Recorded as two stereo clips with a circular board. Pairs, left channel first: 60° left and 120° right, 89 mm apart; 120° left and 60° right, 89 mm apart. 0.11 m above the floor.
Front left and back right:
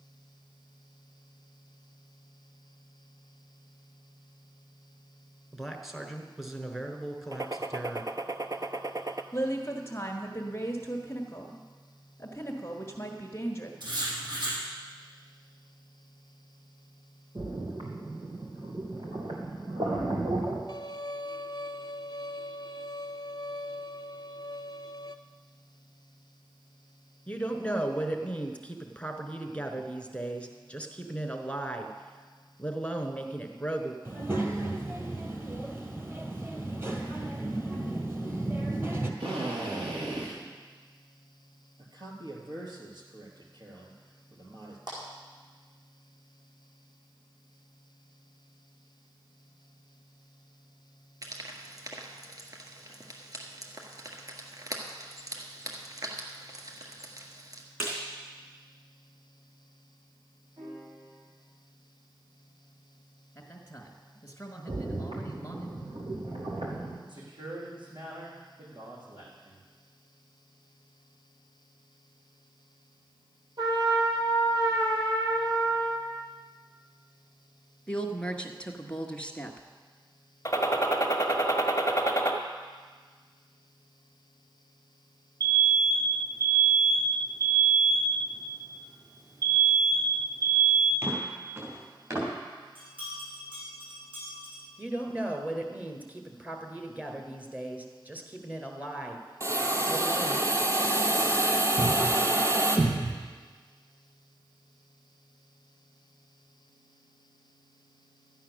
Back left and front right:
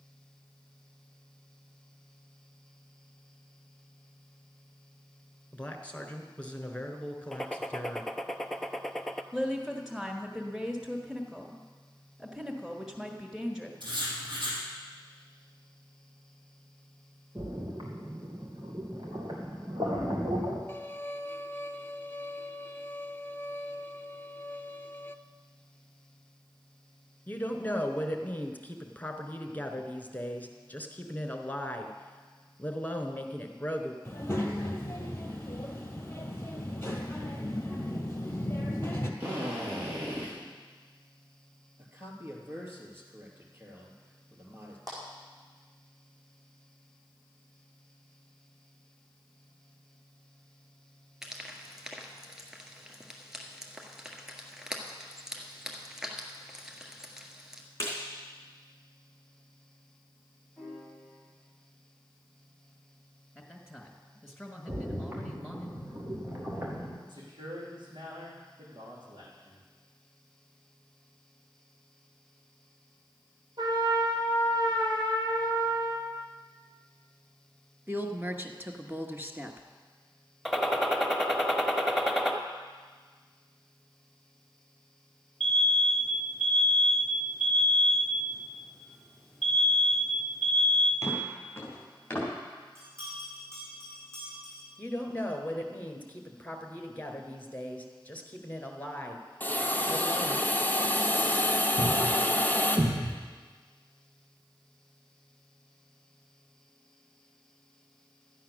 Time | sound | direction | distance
5.5 | a man speaking | 155° left | 1.4 m
7.3 | a gunshot | 155° right | 0.6 m
9.3 | a woman speaking | 25° left | 1.4 m
13.8 | writing | 90° right | 4.5 m
17.4 | a splash | 100° right | 3 m
20.7 | a violin | 65° left | 0.5 m
27.3 | a woman speaking | 105° left | 1.1 m
34.0 | a child speaking | straight behind | 1.9 m
39.2 | a drill | 130° right | 5 m
41.8 | a man speaking | 120° right | 3 m
44.9 | a clap | 150° right | 5.5 m
51.2 | frying | 145° right | 1.7 m
57.8 | a snare drum | straight behind | 3.5 m
60.6 | a piano | 140° right | 6 m
63.4 | a man speaking | 45° left | 1.6 m
64.7 | a splash | 125° right | 3.5 m
67.1 | a man speaking | 95° right | 5.5 m
73.6 | a trumpet | 90° right | 2.5 m
77.9 | a woman speaking | 10° right | 1.3 m
80.5 | a gunshot | 30° left | 1.5 m
85.4 | an alarm | 155° right | 2.5 m
91.0 | footsteps | straight behind | 5 m
92.8 | a bell | 120° right | 6.5 m
94.8 | a woman speaking | straight behind | 1.8 m
99.4 | a hiss | 175° right | 1.3 m
101.8 | a thud | 65° right | 3.5 m